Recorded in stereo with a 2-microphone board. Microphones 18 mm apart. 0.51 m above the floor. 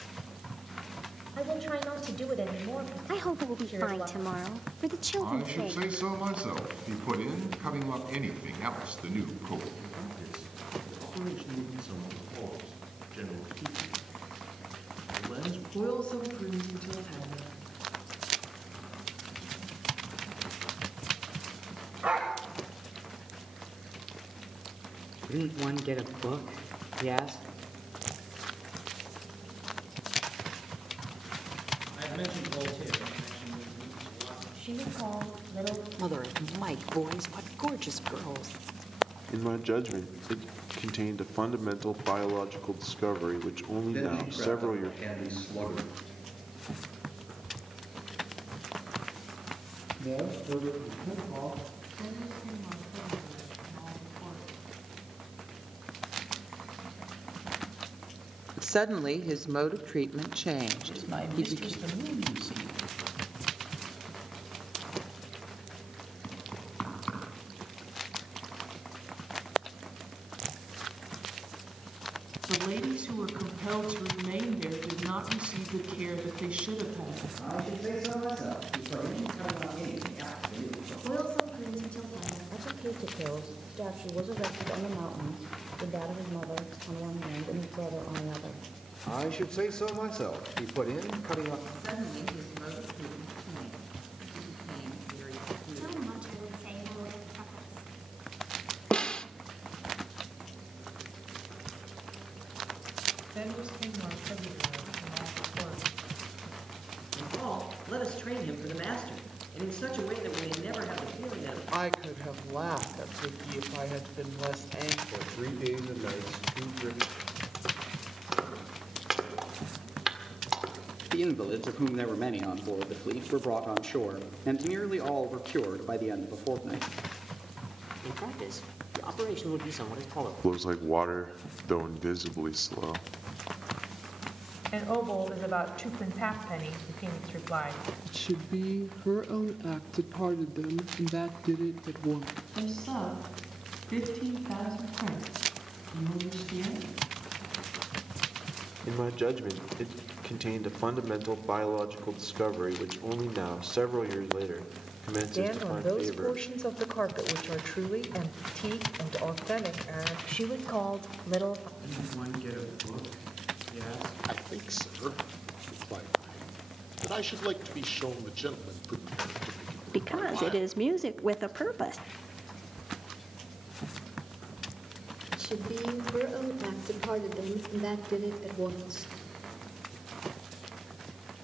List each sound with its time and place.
1.4 s a woman speaking: 15° left (ahead or behind), 2.5 m
3.1 s a woman speaking: 5° right (ahead or behind), 0.7 m
5.2 s a man speaking: 80° right, 3.5 m
9.7 s a man speaking: 50° right (ahead or behind), 7 m
15.7 s a woman speaking: 70° left (ahead or behind), 5 m
22.0 s a dog barking: 75° right (ahead or behind), 10 m
25.3 s a man speaking: 45° right (ahead or behind), 1.3 m
31.9 s a man speaking: 5° right (ahead or behind), 9 m
34.6 s a woman speaking: 40° right (ahead or behind), 3 m
36.0 s a woman speaking: 20° right (ahead or behind), 1.0 m
39.3 s a man speaking: 5° left (ahead or behind), 1.1 m
43.9 s a man speaking: 80° left, 8.5 m
50.0 s a man speaking: 35° right (ahead or behind), 9 m
52.0 s a woman speaking: 30° right (ahead or behind), 4 m
58.6 s a woman speaking: 40° right (ahead or behind), 0.9 m
60.7 s a man speaking: 35° right (ahead or behind), 2.5 m
66.2 s knocking: 75° left (ahead or behind), 4.5 m
72.5 s a woman speaking: 75° right (ahead or behind), 3.5 m
77.4 s a man speaking: 25° left (ahead or behind), 8.5 m
81.0 s a woman speaking: 80° left, 6.5 m
82.5 s a woman speaking: 50° right (ahead or behind), 1.8 m
89.1 s a man speaking: 45° left (ahead or behind), 1.6 m
91.7 s a woman speaking: 10° left (ahead or behind), 4.5 m
95.7 s a woman speaking: 75° right (ahead or behind), 4.5 m
98.9 s a snare drum: 50° left (ahead or behind), 0.8 m
103.3 s a woman speaking: 60° right (ahead or behind), 2.5 m
107.2 s a man speaking: 60° left (ahead or behind), 6.5 m
111.7 s a woman speaking: 10° right (ahead or behind), 1.6 m
115.1 s a man speaking: 10° right (ahead or behind), 1.9 m
117.0 s chopping: 15° right (ahead or behind), 1.8 m
121.1 s a man speaking: 30° left (ahead or behind), 1.5 m
128.0 s a man speaking: centre (ahead or behind), 1.7 m
130.4 s a man speaking: 5° left (ahead or behind), 0.7 m
134.7 s a woman speaking: 45° left (ahead or behind), 3 m
138.1 s a woman speaking: 10° left (ahead or behind), 0.7 m
142.5 s a woman speaking: 30° left (ahead or behind), 4.5 m
148.8 s a man speaking: 35° right (ahead or behind), 1.5 m
155.3 s a woman speaking: 50° left (ahead or behind), 1.8 m
160.3 s a woman speaking: 55° left (ahead or behind), 1.7 m
161.8 s a man speaking: 35° left (ahead or behind), 6.5 m
164.3 s a man speaking: 15° left (ahead or behind), 1.5 m
169.9 s a woman speaking: 5° left (ahead or behind), 0.6 m
175.3 s a woman speaking: 40° right (ahead or behind), 2.5 m